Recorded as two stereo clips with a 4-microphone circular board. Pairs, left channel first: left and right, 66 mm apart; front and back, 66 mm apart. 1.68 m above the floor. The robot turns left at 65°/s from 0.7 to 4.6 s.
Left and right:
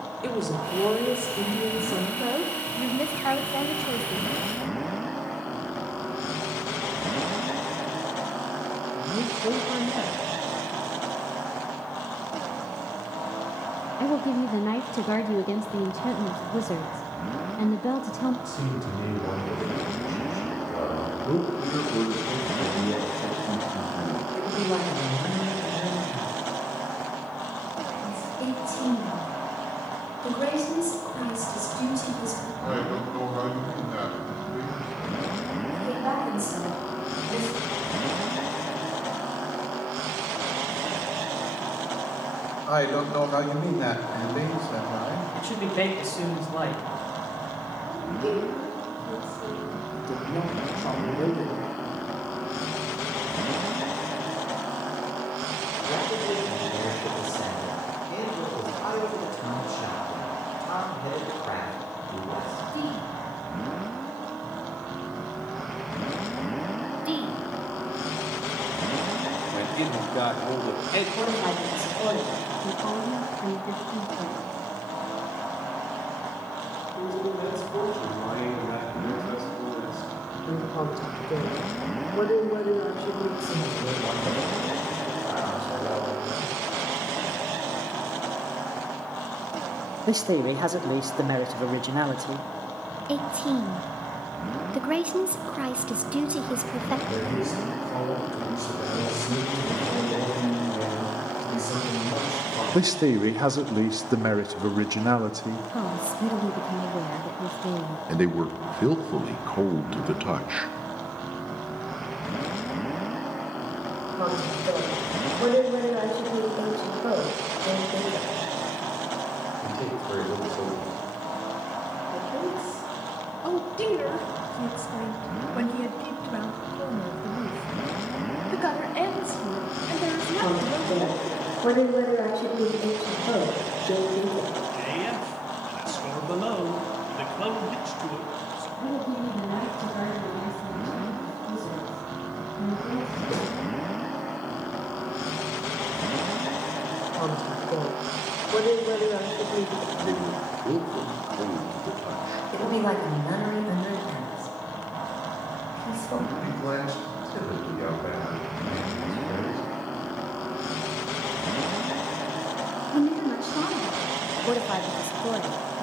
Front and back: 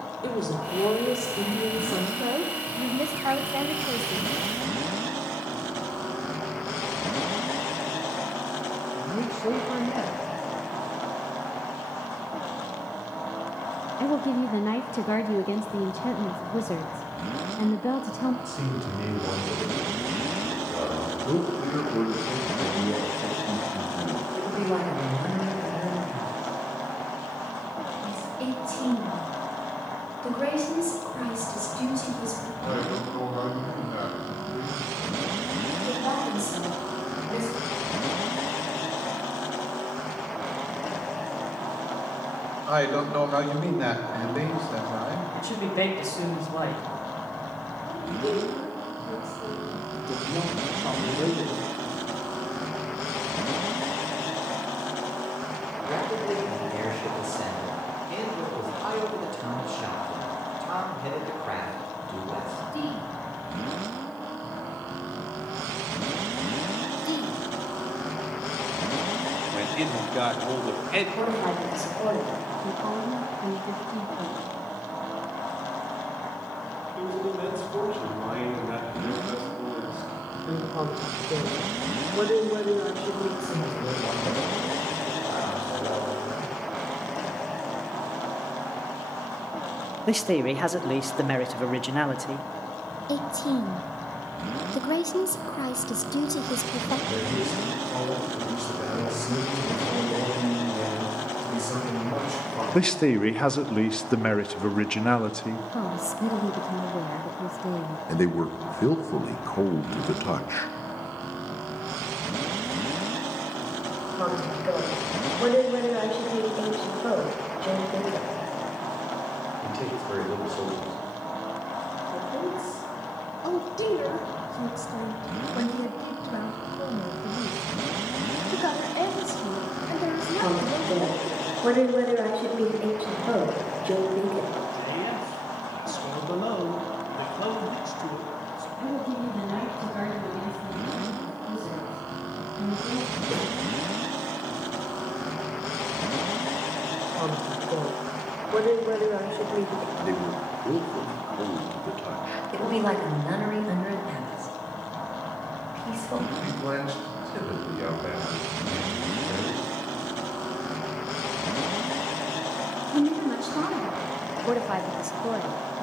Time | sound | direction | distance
0.2 | a woman speaking | straight ahead | 1.5 m
2.2 | a woman speaking | 145° right | 1.3 m
8.9 | a man speaking | 40° right | 1.5 m
14.0 | a woman speaking | 50° left | 0.5 m
18.4 | a man speaking | 95° left | 5.5 m
21.2 | a man speaking | 55° left | 1.8 m
24.3 | a woman speaking | 35° left | 7.5 m
28.4 | a woman speaking | 70° left | 7 m
32.6 | a man speaking | 10° right | 3.5 m
35.7 | a woman speaking | 30° right | 7 m
42.7 | a man speaking | 105° left | 2.5 m
45.3 | a man speaking | 40° left | 3 m
47.9 | a woman speaking | 30° right | 5.5 m
49.9 | a woman speaking | 90° left | 2.5 m
55.9 | a man speaking | 85° left | 6 m
62.7 | a woman speaking | 45° right | 6 m
67.0 | a woman speaking | 20° right | 1.0 m
69.5 | a man speaking | 100° left | 1.4 m
71.2 | a woman speaking | 30° left | 4 m
72.6 | a woman speaking | 135° left | 1.5 m
77.0 | a man speaking | 105° left | 4.5 m
80.7 | a woman speaking | 100° left | 2 m
83.4 | a man speaking | 5° left | 7.5 m
90.1 | a man speaking | 90° right | 0.7 m
93.1 | a woman speaking | 20° right | 0.6 m
97.1 | a man speaking | 90° left | 6.5 m
102.7 | a man speaking | 80° right | 0.6 m
105.7 | a woman speaking | 25° left | 1.0 m
108.1 | a man speaking | 25° right | 0.8 m
114.2 | a woman speaking | 75° right | 3 m
119.6 | a man speaking | 90° left | 5.5 m
122.1 | a woman speaking | 15° right | 3.5 m
123.4 | a woman speaking | 30° left | 1.5 m
130.4 | a woman speaking | 110° left | 4.5 m
134.7 | a man speaking | 5° left | 1.8 m
138.8 | a woman speaking | 110° left | 4 m
143.3 | a snare drum | 90° left | 5 m
147.2 | a woman speaking | 130° left | 1.2 m
150.0 | a man speaking | 70° right | 1.6 m
152.5 | a woman speaking | 100° left | 3.5 m
156.4 | a man speaking | 95° left | 4.5 m
162.9 | a woman speaking | 85° left | 1.8 m
164.5 | a woman speaking | 120° left | 0.7 m